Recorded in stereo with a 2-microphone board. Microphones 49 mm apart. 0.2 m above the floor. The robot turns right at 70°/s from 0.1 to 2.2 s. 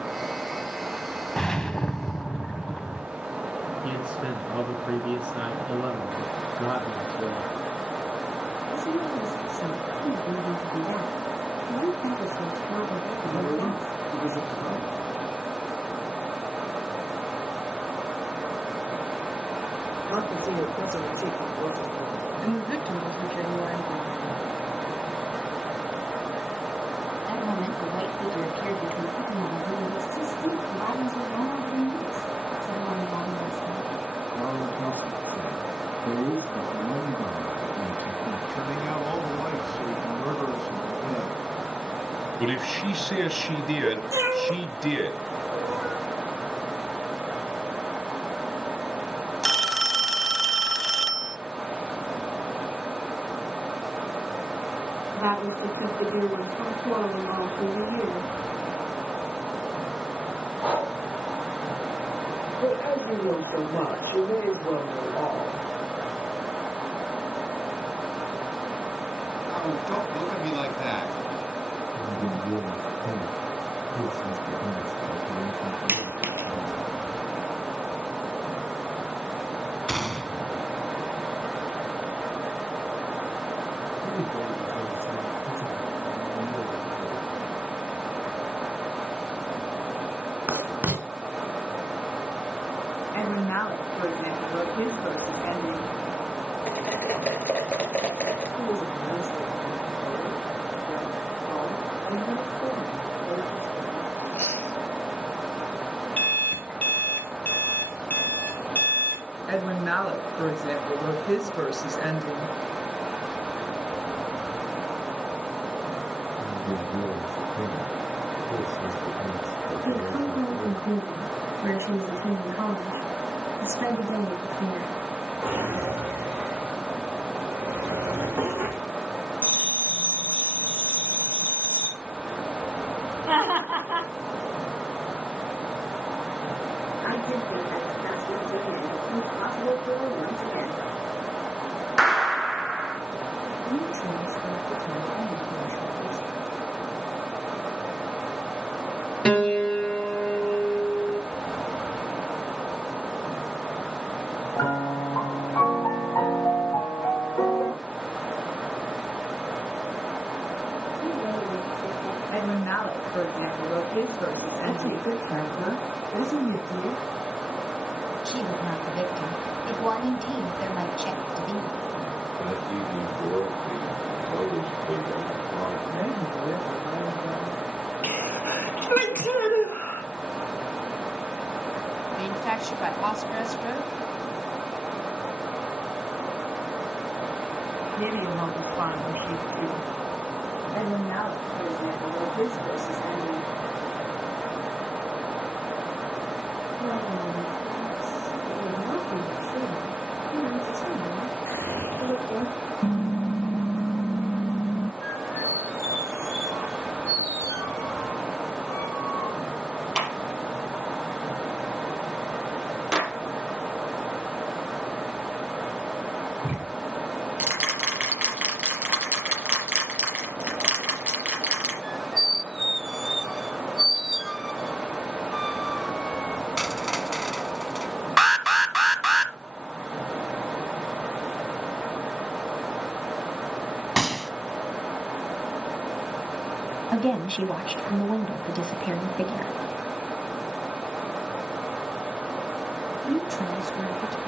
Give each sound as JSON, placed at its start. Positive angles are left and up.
{"t": 1.4, "sound": "a whoosh", "side_deg": 10, "distance_m": 0.6}
{"t": 3.8, "sound": "a man speaking", "side_deg": -25, "distance_m": 2.0}
{"t": 8.7, "sound": "a woman speaking", "side_deg": 65, "distance_m": 4.5}
{"t": 13.2, "sound": "a man speaking", "side_deg": 65, "distance_m": 5.5}
{"t": 20.1, "sound": "a man speaking", "side_deg": -55, "distance_m": 5.0}
{"t": 22.4, "sound": "a woman speaking", "side_deg": 20, "distance_m": 1.3}
{"t": 27.3, "sound": "a woman speaking", "side_deg": -20, "distance_m": 1.9}
{"t": 29.2, "sound": "a woman speaking", "side_deg": 75, "distance_m": 7.0}
{"t": 34.3, "sound": "a man speaking", "side_deg": -35, "distance_m": 1.7}
{"t": 38.5, "sound": "a man speaking", "side_deg": 0, "distance_m": 1.5}
{"t": 42.4, "sound": "a man speaking", "side_deg": -15, "distance_m": 1.5}
{"t": 44.1, "sound": "a cat meowing", "side_deg": -65, "distance_m": 2.0}
{"t": 49.4, "sound": "a phone ringing", "side_deg": 5, "distance_m": 0.6}
{"t": 55.1, "sound": "a woman speaking", "side_deg": -50, "distance_m": 2.5}
{"t": 60.6, "sound": "breathing", "side_deg": -25, "distance_m": 5.5}
{"t": 62.5, "sound": "a woman speaking", "side_deg": 45, "distance_m": 4.5}
{"t": 69.5, "sound": "a man speaking", "side_deg": 5, "distance_m": 2.5}
{"t": 72.0, "sound": "a man speaking", "side_deg": 65, "distance_m": 5.0}
{"t": 75.9, "sound": "a dropped coin", "side_deg": -50, "distance_m": 0.9}
{"t": 79.9, "sound": "a gunshot", "side_deg": 15, "distance_m": 0.5}
{"t": 84.0, "sound": "a man speaking", "side_deg": 80, "distance_m": 5.5}
{"t": 90.5, "sound": "writing", "side_deg": -40, "distance_m": 2.0}
{"t": 93.1, "sound": "a woman speaking", "side_deg": 45, "distance_m": 1.7}
{"t": 96.7, "sound": "cutlery clinking", "side_deg": 30, "distance_m": 2.5}
{"t": 98.6, "sound": "a woman speaking", "side_deg": 55, "distance_m": 6.0}
{"t": 104.2, "sound": "chewing", "side_deg": 45, "distance_m": 4.0}
{"t": 106.2, "sound": "an alarm clock", "side_deg": 30, "distance_m": 2.0}
{"t": 109.5, "sound": "a woman speaking", "side_deg": -5, "distance_m": 2.0}
{"t": 116.4, "sound": "a man speaking", "side_deg": 70, "distance_m": 6.0}
{"t": 119.8, "sound": "a woman speaking", "side_deg": -60, "distance_m": 3.0}
{"t": 125.4, "sound": "a drawer", "side_deg": -55, "distance_m": 4.5}
{"t": 129.4, "sound": "a bell", "side_deg": 45, "distance_m": 2.0}
{"t": 133.3, "sound": "laughter", "side_deg": -35, "distance_m": 1.6}
{"t": 137.0, "sound": "a woman speaking", "side_deg": 50, "distance_m": 4.0}
{"t": 142.0, "sound": "a gunshot", "side_deg": 0, "distance_m": 2.0}
{"t": 143.7, "sound": "a woman speaking", "side_deg": 70, "distance_m": 3.0}
{"t": 149.2, "sound": "a piano", "side_deg": 20, "distance_m": 1.4}
{"t": 154.6, "sound": "a piano", "side_deg": 80, "distance_m": 6.0}
{"t": 161.0, "sound": "a woman speaking", "side_deg": 10, "distance_m": 4.0}
{"t": 162.3, "sound": "a woman speaking", "side_deg": 50, "distance_m": 2.5}
{"t": 164.7, "sound": "a woman speaking", "side_deg": 80, "distance_m": 7.0}
{"t": 168.2, "sound": "a woman speaking", "side_deg": -20, "distance_m": 1.6}
{"t": 172.4, "sound": "a man speaking", "side_deg": -30, "distance_m": 4.5}
{"t": 175.9, "sound": "a man speaking", "side_deg": -60, "distance_m": 2.0}
{"t": 178.0, "sound": "a sneeze", "side_deg": 40, "distance_m": 1.7}
{"t": 182.2, "sound": "a woman speaking", "side_deg": 10, "distance_m": 1.0}
{"t": 188.0, "sound": "a woman speaking", "side_deg": -40, "distance_m": 1.6}
{"t": 190.7, "sound": "a woman speaking", "side_deg": 75, "distance_m": 4.5}
{"t": 196.8, "sound": "a woman speaking", "side_deg": -70, "distance_m": 2.5}
{"t": 201.5, "sound": "whispering", "side_deg": 50, "distance_m": 2.0}
{"t": 202.8, "sound": "typing on a keyboard", "side_deg": 45, "distance_m": 0.6}
{"t": 205.0, "sound": "a squeak", "side_deg": 80, "distance_m": 6.0}
{"t": 209.9, "sound": "a clap", "side_deg": -15, "distance_m": 4.0}
{"t": 216.4, "sound": "ticking", "side_deg": -30, "distance_m": 4.5}
{"t": 221.8, "sound": "a squeak", "side_deg": 5, "distance_m": 0.5}
{"t": 228.2, "sound": "an alarm", "side_deg": -10, "distance_m": 1.0}
{"t": 234.0, "sound": "a gunshot", "side_deg": -5, "distance_m": 0.6}
{"t": 236.9, "sound": "a woman speaking", "side_deg": 20, "distance_m": 1.0}
{"t": 243.0, "sound": "a woman speaking", "side_deg": 5, "distance_m": 1.1}